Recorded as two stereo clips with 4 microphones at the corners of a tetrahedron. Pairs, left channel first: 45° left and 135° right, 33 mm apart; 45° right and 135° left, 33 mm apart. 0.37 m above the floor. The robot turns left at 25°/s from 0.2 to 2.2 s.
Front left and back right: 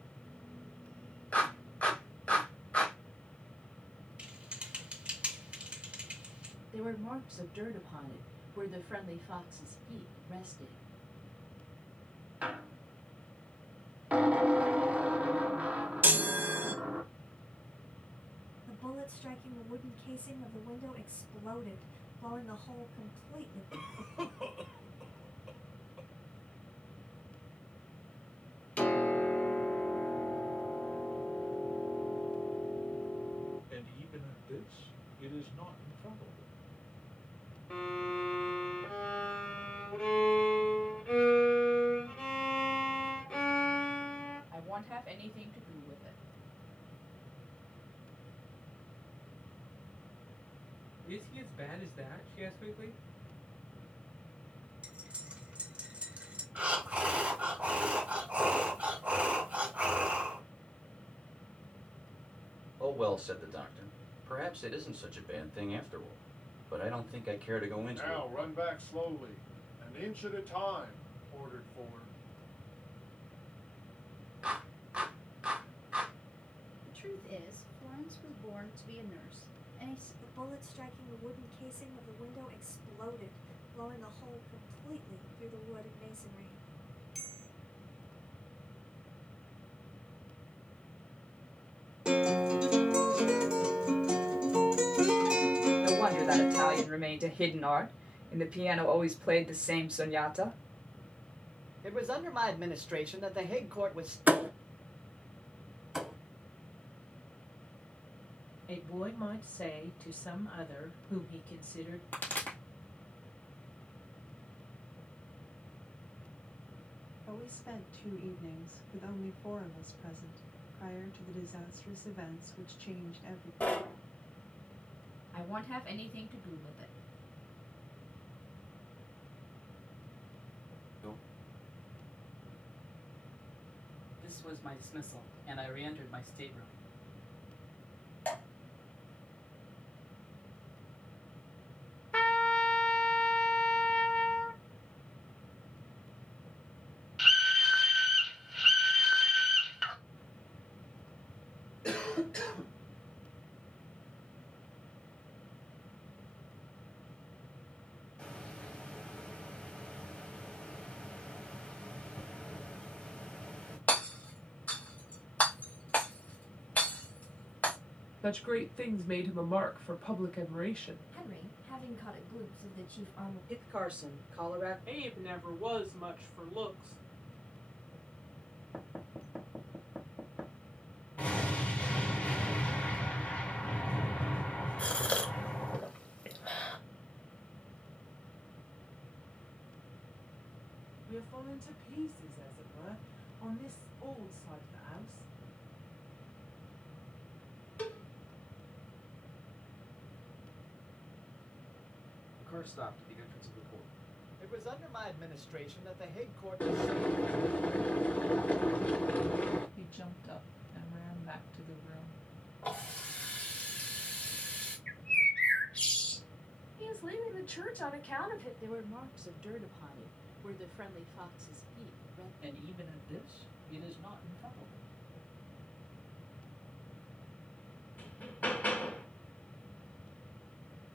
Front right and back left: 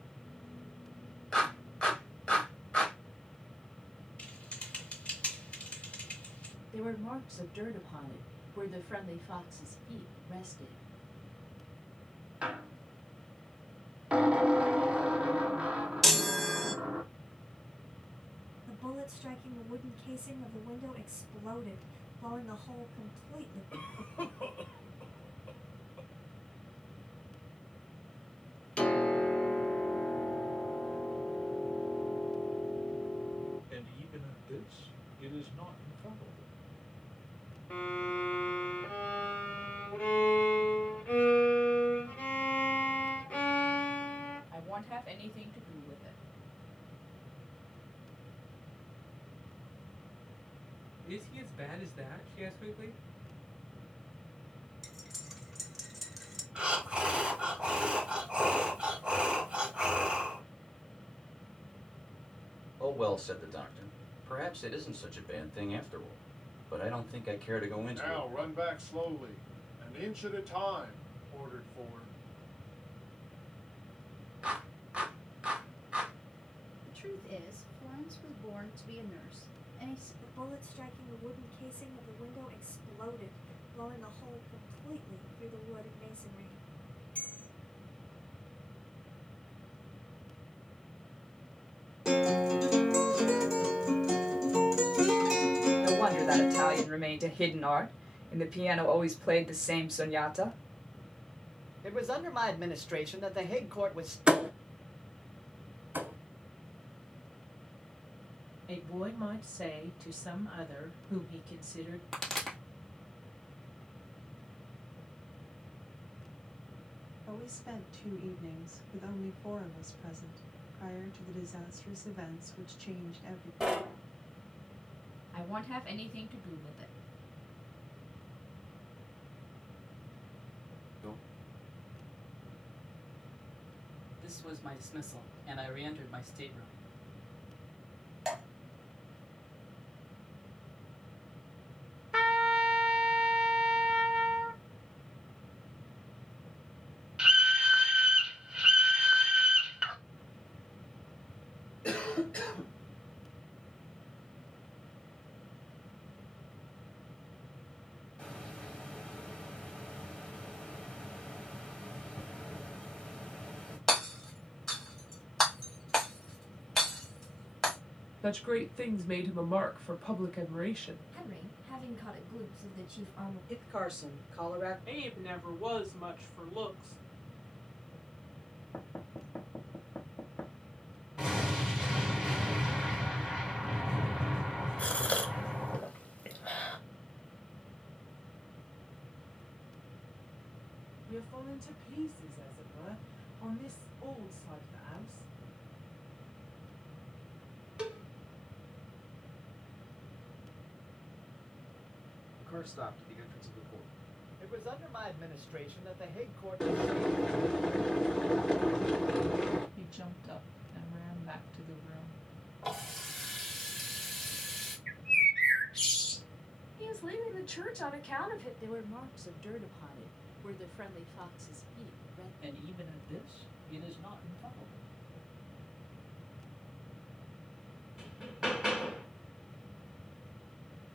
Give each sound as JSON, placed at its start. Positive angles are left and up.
{"t": 1.3, "sound": "a clap", "azimuth_deg": 35, "distance_m": 1.9}
{"t": 4.2, "sound": "typing on a keyboard", "azimuth_deg": -95, "distance_m": 1.3}
{"t": 6.7, "sound": "a woman speaking", "azimuth_deg": -145, "distance_m": 1.5}
{"t": 12.4, "sound": "a squeak", "azimuth_deg": -175, "distance_m": 0.7}
{"t": 16.0, "sound": "a chime", "azimuth_deg": -130, "distance_m": 0.6}
{"t": 18.7, "sound": "a woman speaking", "azimuth_deg": 55, "distance_m": 2.5}
{"t": 23.7, "sound": "a cough", "azimuth_deg": -55, "distance_m": 1.2}
{"t": 28.8, "sound": "a piano", "azimuth_deg": 10, "distance_m": 1.3}
{"t": 33.7, "sound": "a man speaking", "azimuth_deg": 50, "distance_m": 1.7}
{"t": 37.7, "sound": "a violin", "azimuth_deg": -10, "distance_m": 1.2}
{"t": 44.5, "sound": "a woman speaking", "azimuth_deg": -120, "distance_m": 1.5}
{"t": 51.0, "sound": "a man speaking", "azimuth_deg": 45, "distance_m": 2.5}
{"t": 54.8, "sound": "cutlery clinking", "azimuth_deg": -140, "distance_m": 0.6}
{"t": 56.5, "sound": "breathing", "azimuth_deg": -170, "distance_m": 1.4}
{"t": 62.8, "sound": "a man speaking", "azimuth_deg": -105, "distance_m": 1.8}
{"t": 67.9, "sound": "a man speaking", "azimuth_deg": 55, "distance_m": 2.5}
{"t": 74.4, "sound": "a clap", "azimuth_deg": -175, "distance_m": 1.5}
{"t": 76.8, "sound": "a woman speaking", "azimuth_deg": 0, "distance_m": 1.9}
{"t": 80.2, "sound": "a woman speaking", "azimuth_deg": -20, "distance_m": 1.8}
{"t": 87.2, "sound": "a bell", "azimuth_deg": -55, "distance_m": 1.5}
{"t": 92.0, "sound": "a guitar", "azimuth_deg": -150, "distance_m": 1.6}
{"t": 95.8, "sound": "a woman speaking", "azimuth_deg": -155, "distance_m": 1.5}
{"t": 101.8, "sound": "a man speaking", "azimuth_deg": -155, "distance_m": 1.1}
{"t": 104.3, "sound": "a thud", "azimuth_deg": -170, "distance_m": 0.7}
{"t": 105.9, "sound": "a thud", "azimuth_deg": 145, "distance_m": 0.8}
{"t": 108.7, "sound": "a woman speaking", "azimuth_deg": 50, "distance_m": 1.7}
{"t": 112.1, "sound": "a pop", "azimuth_deg": 35, "distance_m": 1.8}
{"t": 117.3, "sound": "a woman speaking", "azimuth_deg": 30, "distance_m": 2.5}
{"t": 123.6, "sound": "knocking", "azimuth_deg": 55, "distance_m": 1.8}
{"t": 125.3, "sound": "a woman speaking", "azimuth_deg": 15, "distance_m": 2.5}
{"t": 131.0, "sound": "a microwave", "azimuth_deg": 20, "distance_m": 2.5}
{"t": 134.2, "sound": "a man speaking", "azimuth_deg": 50, "distance_m": 2.5}
{"t": 138.2, "sound": "dripping", "azimuth_deg": 55, "distance_m": 1.4}
{"t": 142.1, "sound": "a trumpet", "azimuth_deg": 70, "distance_m": 0.7}
{"t": 147.2, "sound": "a scream", "azimuth_deg": 130, "distance_m": 0.9}
{"t": 151.8, "sound": "a cough", "azimuth_deg": -10, "distance_m": 1.5}
{"t": 158.2, "sound": "a hiss", "azimuth_deg": 5, "distance_m": 2.0}
{"t": 163.9, "sound": "hammering", "azimuth_deg": 35, "distance_m": 1.6}
{"t": 168.2, "sound": "a woman speaking", "azimuth_deg": 25, "distance_m": 1.5}
{"t": 171.1, "sound": "a woman speaking", "azimuth_deg": 60, "distance_m": 2.5}
{"t": 173.5, "sound": "a woman speaking", "azimuth_deg": -155, "distance_m": 1.7}
{"t": 174.8, "sound": "a woman speaking", "azimuth_deg": -150, "distance_m": 1.5}
{"t": 178.7, "sound": "knocking", "azimuth_deg": -85, "distance_m": 0.8}
{"t": 181.2, "sound": "an explosion", "azimuth_deg": 55, "distance_m": 2.5}
{"t": 184.8, "sound": "a gasp", "azimuth_deg": 0, "distance_m": 0.8}
{"t": 191.1, "sound": "a woman speaking", "azimuth_deg": 15, "distance_m": 1.5}
{"t": 197.8, "sound": "a cowbell", "azimuth_deg": 70, "distance_m": 1.2}
{"t": 202.4, "sound": "a man speaking", "azimuth_deg": 15, "distance_m": 2.5}
{"t": 204.4, "sound": "a man speaking", "azimuth_deg": 145, "distance_m": 1.1}
{"t": 206.6, "sound": "boiling", "azimuth_deg": 30, "distance_m": 2.0}
{"t": 209.8, "sound": "a woman speaking", "azimuth_deg": 65, "distance_m": 2.0}
{"t": 212.6, "sound": "a running tap", "azimuth_deg": 40, "distance_m": 1.5}
{"t": 214.9, "sound": "a bird", "azimuth_deg": 25, "distance_m": 1.4}
{"t": 216.8, "sound": "a woman speaking", "azimuth_deg": 15, "distance_m": 2.5}
{"t": 218.6, "sound": "a woman speaking", "azimuth_deg": -125, "distance_m": 1.0}
{"t": 222.4, "sound": "a man speaking", "azimuth_deg": -170, "distance_m": 1.6}
{"t": 228.0, "sound": "hammering", "azimuth_deg": 60, "distance_m": 1.8}